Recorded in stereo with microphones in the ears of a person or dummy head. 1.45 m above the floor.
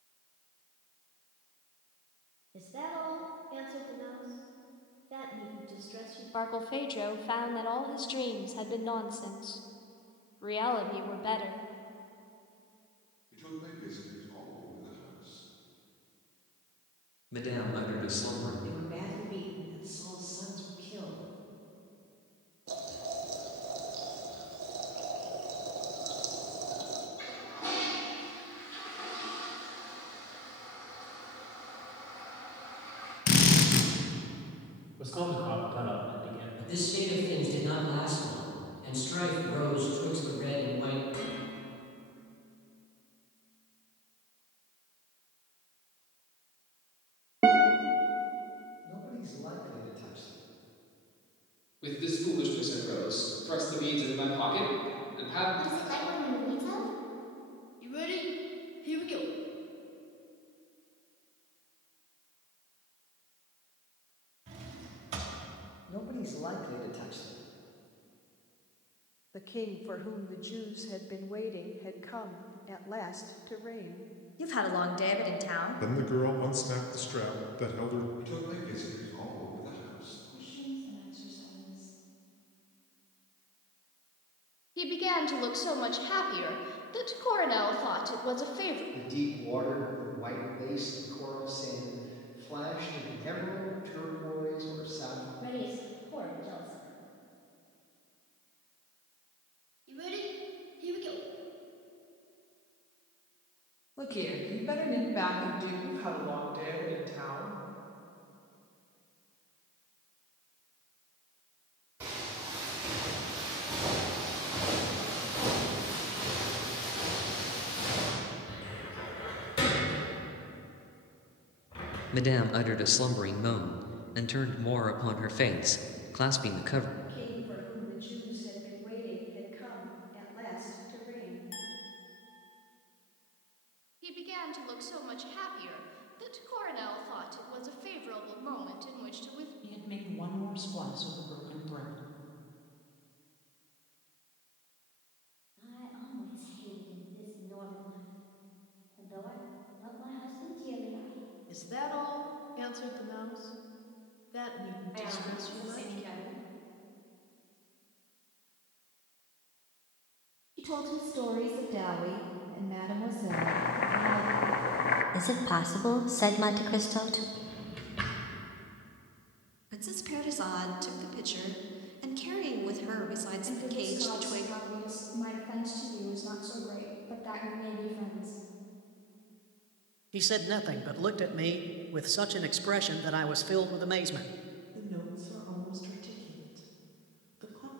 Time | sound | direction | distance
2.5 | a woman speaking | 40° right (ahead or behind) | 1.0 m
6.3 | a woman speaking | 30° left (ahead or behind) | 0.7 m
13.3 | a man speaking | 25° left (ahead or behind) | 3.5 m
17.3 | a man speaking | 75° left (ahead or behind) | 2 m
18.6 | a woman speaking | 5° right (ahead or behind) | 2.5 m
22.7 | boiling | 80° right | 1.4 m
27.2 | a toilet flushing | 15° left (ahead or behind) | 1.4 m
33.3 | a drill | 45° left (ahead or behind) | 0.7 m
35.0 | a man speaking | 10° right (ahead or behind) | 4.5 m
36.6 | a man speaking | 60° left (ahead or behind) | 4.5 m
41.1 | dishes clattering | 50° left (ahead or behind) | 3.5 m
47.4 | a guitar | 15° right (ahead or behind) | 0.8 m
48.8 | a man speaking | 40° left (ahead or behind) | 3 m
51.8 | a man speaking | 30° left (ahead or behind) | 3.5 m
55.6 | a woman speaking | 80° left | 3 m
57.8 | a child speaking | 50° left (ahead or behind) | 1.6 m
64.5 | a drawer | 45° right (ahead or behind) | 1.5 m
65.9 | a man speaking | 30° left (ahead or behind) | 1.4 m
69.3 | a woman speaking | 15° left (ahead or behind) | 0.6 m
74.4 | a woman speaking | 70° left (ahead or behind) | 0.9 m
75.8 | a man speaking | 55° left (ahead or behind) | 0.8 m
78.2 | a man speaking | 45° left (ahead or behind) | 4.5 m
80.3 | a woman speaking | 75° left (ahead or behind) | 3 m
84.8 | a woman speaking | 25° left (ahead or behind) | 0.9 m
88.9 | a man speaking | 15° left (ahead or behind) | 3 m
95.4 | a woman speaking | 20° left (ahead or behind) | 1.6 m
99.9 | a child speaking | 75° right (ahead or behind) | 2.5 m
104.0 | a woman speaking | 20° left (ahead or behind) | 1.5 m
105.8 | a woman speaking | 10° right (ahead or behind) | 2.5 m
112.0 | footsteps | 15° right (ahead or behind) | 4.5 m
118.5 | a cupboard door | 30° left (ahead or behind) | 1.1 m
122.1 | a man speaking | 60° left (ahead or behind) | 0.6 m
127.0 | a woman speaking | 15° left (ahead or behind) | 3 m
131.5 | a clink | 50° left (ahead or behind) | 1.7 m
134.0 | a woman speaking | 75° right (ahead or behind) | 1.1 m
139.6 | a woman speaking | 35° left (ahead or behind) | 1.7 m
145.6 | a woman speaking | 10° left (ahead or behind) | 3.5 m
151.5 | a woman speaking | 75° left (ahead or behind) | 1.4 m
154.9 | a woman speaking | centre (ahead or behind) | 3.5 m
160.6 | a woman speaking | 30° right (ahead or behind) | 0.8 m
163.3 | chopping | 50° left (ahead or behind) | 0.7 m
165.1 | a woman speaking | 20° left (ahead or behind) | 0.6 m
167.3 | a drawer | centre (ahead or behind) | 1.7 m
169.7 | a woman speaking | 80° right | 1.1 m
173.5 | a woman speaking | 20° left (ahead or behind) | 2 m
180.1 | a man speaking | 75° right (ahead or behind) | 0.6 m
184.8 | a woman speaking | 75° right (ahead or behind) | 1.2 m